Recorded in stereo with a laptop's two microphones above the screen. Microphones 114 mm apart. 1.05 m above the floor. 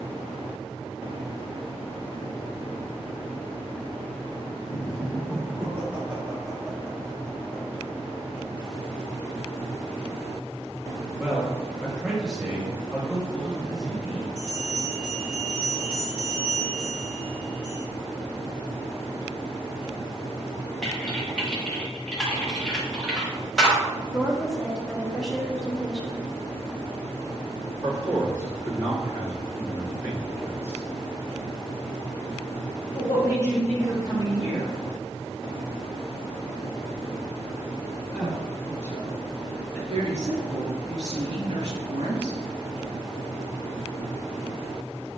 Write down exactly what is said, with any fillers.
Well, I'm trying to say, how good does he mean? North is edged by the fresh air presentation. Our floors could not have human fingerprints. Well, what made you think of coming here? Oh, it's very simple. You see, nurse forms.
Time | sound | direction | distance
4.7 | laughter | 30° right (ahead or behind) | 2 m
11.2 | a man speaking | 5° right (ahead or behind) | 1.1 m
14.3 | a bell | 5° left (ahead or behind) | 1.8 m
20.8 | typing on a keyboard | 5° left (ahead or behind) | 0.9 m
24.1 | a woman speaking | 5° left (ahead or behind) | 1.4 m
27.8 | a man speaking | 20° right (ahead or behind) | 1.8 m
32.9 | a woman speaking | 40° left (ahead or behind) | 1.5 m
38.1 | a woman speaking | 20° left (ahead or behind) | 1.7 m
39.9 | a woman speaking | 70° right (ahead or behind) | 2 m